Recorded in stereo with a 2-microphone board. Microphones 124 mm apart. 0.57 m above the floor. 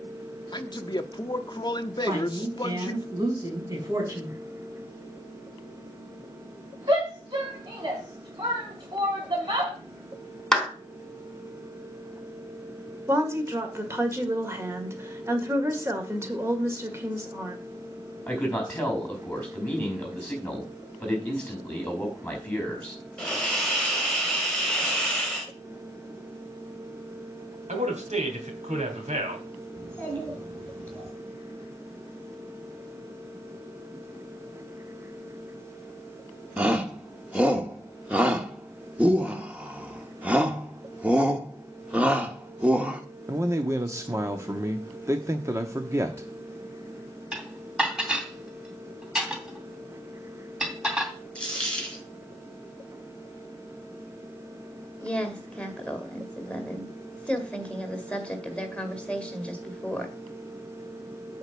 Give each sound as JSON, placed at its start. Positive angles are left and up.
{"t": 0.5, "sound": "a man speaking", "side_deg": 35, "distance_m": 0.8}
{"t": 2.1, "sound": "a woman speaking", "side_deg": -25, "distance_m": 5.0}
{"t": 6.9, "sound": "a shout", "side_deg": -40, "distance_m": 4.0}
{"t": 10.5, "sound": "a clap", "side_deg": 5, "distance_m": 4.0}
{"t": 13.1, "sound": "a woman speaking", "side_deg": -20, "distance_m": 2.0}
{"t": 18.3, "sound": "a man speaking", "side_deg": 15, "distance_m": 4.5}
{"t": 23.2, "sound": "a hiss", "side_deg": 10, "distance_m": 3.0}
{"t": 27.7, "sound": "a man speaking", "side_deg": -70, "distance_m": 3.5}
{"t": 29.8, "sound": "a child speaking", "side_deg": 15, "distance_m": 5.0}
{"t": 36.6, "sound": "a shout", "side_deg": -10, "distance_m": 1.5}
{"t": 43.3, "sound": "a man speaking", "side_deg": -25, "distance_m": 0.9}
{"t": 47.3, "sound": "dishes clattering", "side_deg": -5, "distance_m": 2.5}
{"t": 51.4, "sound": "a dropped coin", "side_deg": 10, "distance_m": 4.0}
{"t": 55.0, "sound": "a woman speaking", "side_deg": 10, "distance_m": 2.0}